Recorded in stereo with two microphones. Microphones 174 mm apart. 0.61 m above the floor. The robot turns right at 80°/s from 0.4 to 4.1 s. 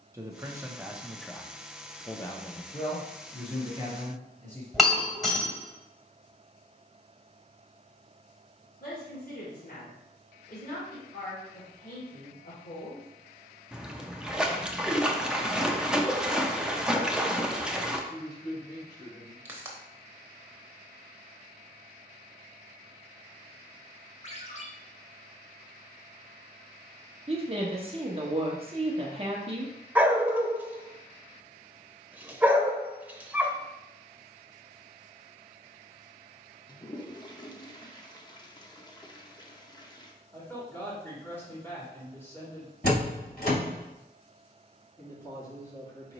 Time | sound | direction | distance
0.1 | a man speaking | 15° right (ahead or behind) | 0.5 m
2.7 | a man speaking | 125° left | 1.3 m
4.7 | breaking glass | centre (ahead or behind) | 1.7 m
8.8 | a man speaking | 65° left (ahead or behind) | 2 m
13.7 | a splash | 5° right (ahead or behind) | 0.6 m
18.1 | a man speaking | 70° left (ahead or behind) | 2.0 m
19.4 | a pop | 10° right (ahead or behind) | 0.8 m
24.2 | a ringtone | 40° left (ahead or behind) | 1.0 m
27.3 | a woman speaking | 35° right (ahead or behind) | 0.8 m
29.9 | a dog barking | 10° right (ahead or behind) | 0.5 m
36.7 | a toilet flushing | 25° left (ahead or behind) | 0.6 m
40.3 | a man speaking | 10° left (ahead or behind) | 1.8 m
42.8 | a door slam | 65° left (ahead or behind) | 2.5 m
45.0 | a man speaking | 20° left (ahead or behind) | 1.3 m